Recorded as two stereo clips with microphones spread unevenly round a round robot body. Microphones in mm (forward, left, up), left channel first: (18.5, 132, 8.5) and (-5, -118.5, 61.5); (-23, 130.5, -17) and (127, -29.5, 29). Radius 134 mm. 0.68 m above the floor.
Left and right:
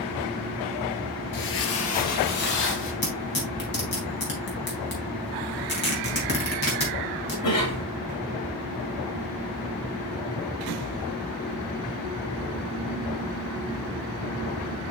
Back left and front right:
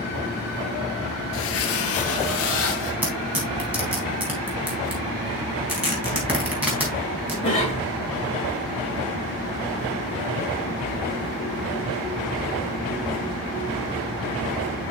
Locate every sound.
1.3 s footsteps: 135° left, 0.8 m; by 2.9 s 110° left, 1.9 m
3.0 s tearing paper: 35° left, 3.5 m
7.4 s a cough: 70° left, 4.5 m